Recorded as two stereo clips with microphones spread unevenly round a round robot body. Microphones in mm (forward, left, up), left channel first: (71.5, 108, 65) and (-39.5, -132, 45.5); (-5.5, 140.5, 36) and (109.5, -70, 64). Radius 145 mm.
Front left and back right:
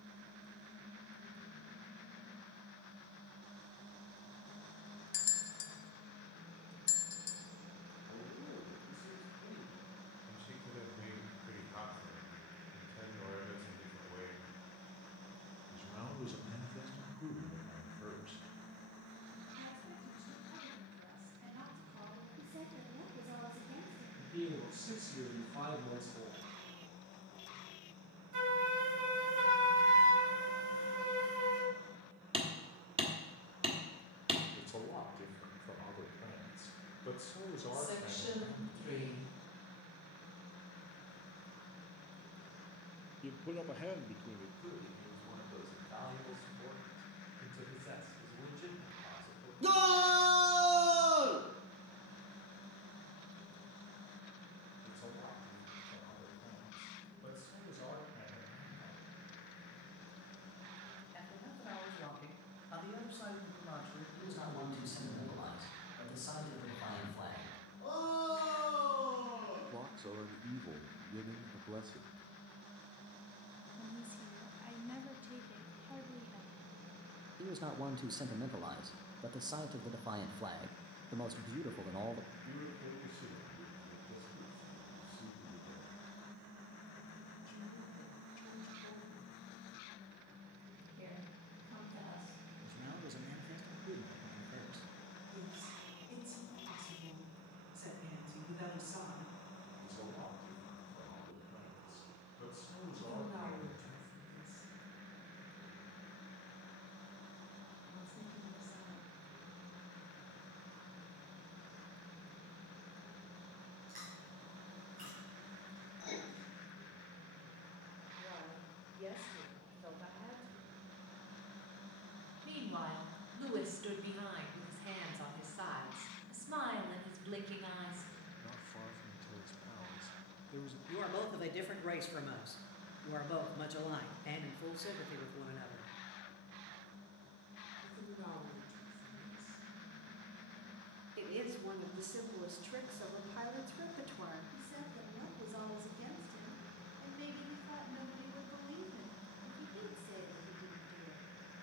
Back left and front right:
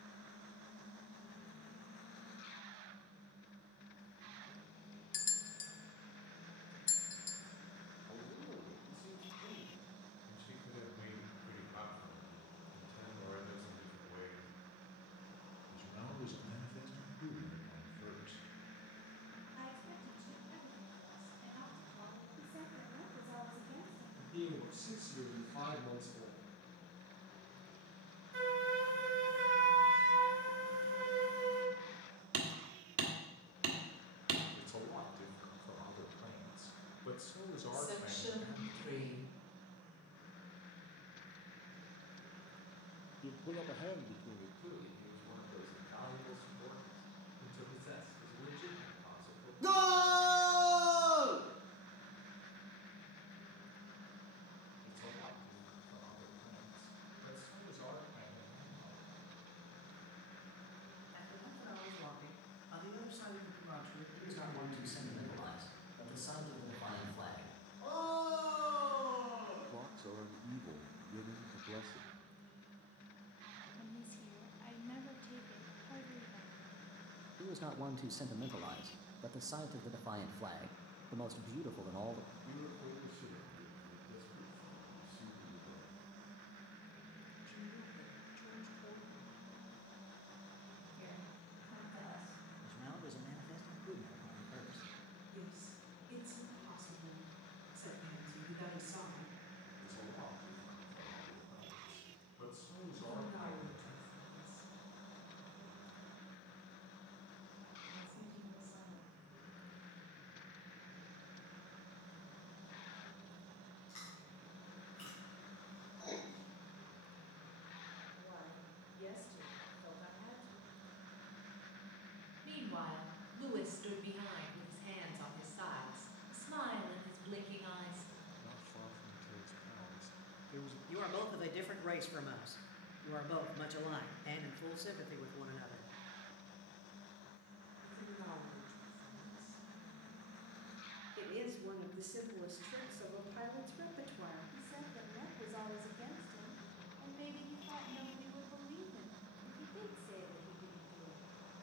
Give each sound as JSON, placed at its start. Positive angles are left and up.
{"t": 5.1, "sound": "a bell", "azimuth_deg": 80, "distance_m": 0.9}
{"t": 8.1, "sound": "a man speaking", "azimuth_deg": 70, "distance_m": 2.0}
{"t": 10.3, "sound": "a man speaking", "azimuth_deg": 165, "distance_m": 2.5}
{"t": 15.7, "sound": "a man speaking", "azimuth_deg": 160, "distance_m": 1.7}
{"t": 19.6, "sound": "a woman speaking", "azimuth_deg": -165, "distance_m": 4.5}
{"t": 22.4, "sound": "a woman speaking", "azimuth_deg": -115, "distance_m": 1.5}
{"t": 24.2, "sound": "a man speaking", "azimuth_deg": -175, "distance_m": 4.5}
{"t": 28.3, "sound": "a flute", "azimuth_deg": -110, "distance_m": 2.0}
{"t": 32.3, "sound": "hammering", "azimuth_deg": -50, "distance_m": 1.5}
{"t": 34.5, "sound": "a man speaking", "azimuth_deg": 130, "distance_m": 1.7}
{"t": 37.7, "sound": "a woman speaking", "azimuth_deg": 135, "distance_m": 5.5}
{"t": 43.2, "sound": "a man speaking", "azimuth_deg": 155, "distance_m": 0.7}
{"t": 44.6, "sound": "a man speaking", "azimuth_deg": 165, "distance_m": 3.5}
{"t": 49.6, "sound": "a shout", "azimuth_deg": -140, "distance_m": 0.9}
{"t": 54.8, "sound": "a man speaking", "azimuth_deg": 130, "distance_m": 3.5}
{"t": 61.1, "sound": "a man speaking", "azimuth_deg": 150, "distance_m": 2.5}
{"t": 64.1, "sound": "a man speaking", "azimuth_deg": 90, "distance_m": 3.5}
{"t": 67.8, "sound": "a shout", "azimuth_deg": 110, "distance_m": 2.5}
{"t": 69.7, "sound": "a man speaking", "azimuth_deg": -125, "distance_m": 0.6}
{"t": 73.8, "sound": "a woman speaking", "azimuth_deg": 180, "distance_m": 0.9}
{"t": 77.4, "sound": "a man speaking", "azimuth_deg": -130, "distance_m": 0.7}
{"t": 82.3, "sound": "a man speaking", "azimuth_deg": -165, "distance_m": 4.5}
{"t": 87.5, "sound": "a woman speaking", "azimuth_deg": 70, "distance_m": 1.8}
{"t": 91.0, "sound": "a woman speaking", "azimuth_deg": -165, "distance_m": 3.5}
{"t": 92.6, "sound": "a man speaking", "azimuth_deg": -160, "distance_m": 1.0}
{"t": 95.3, "sound": "a woman speaking", "azimuth_deg": -80, "distance_m": 4.0}
{"t": 99.8, "sound": "a man speaking", "azimuth_deg": 120, "distance_m": 4.5}
{"t": 103.0, "sound": "a woman speaking", "azimuth_deg": 170, "distance_m": 3.0}
{"t": 107.9, "sound": "a woman speaking", "azimuth_deg": 130, "distance_m": 1.8}
{"t": 113.9, "sound": "chewing", "azimuth_deg": -175, "distance_m": 3.0}
{"t": 116.0, "sound": "writing", "azimuth_deg": 45, "distance_m": 1.3}
{"t": 118.2, "sound": "a woman speaking", "azimuth_deg": 160, "distance_m": 2.0}
{"t": 122.5, "sound": "a woman speaking", "azimuth_deg": -90, "distance_m": 1.9}
{"t": 128.4, "sound": "a man speaking", "azimuth_deg": 130, "distance_m": 0.8}
{"t": 130.9, "sound": "a man speaking", "azimuth_deg": 115, "distance_m": 1.1}
{"t": 137.8, "sound": "a woman speaking", "azimuth_deg": 110, "distance_m": 2.0}
{"t": 141.2, "sound": "a woman speaking", "azimuth_deg": -105, "distance_m": 1.4}
{"t": 144.5, "sound": "a woman speaking", "azimuth_deg": -145, "distance_m": 1.6}